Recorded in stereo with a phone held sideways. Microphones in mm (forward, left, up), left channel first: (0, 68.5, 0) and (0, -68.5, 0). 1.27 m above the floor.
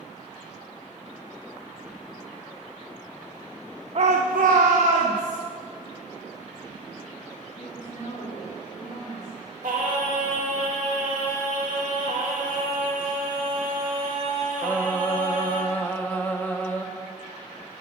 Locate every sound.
4.0 s a shout: 45° right (ahead or behind), 0.6 m; by 5.4 s 60° right (ahead or behind), 1.6 m
7.5 s a woman speaking: 75° left (ahead or behind), 3 m
9.6 s singing: 80° right, 2 m
14.6 s singing: 10° left (ahead or behind), 0.8 m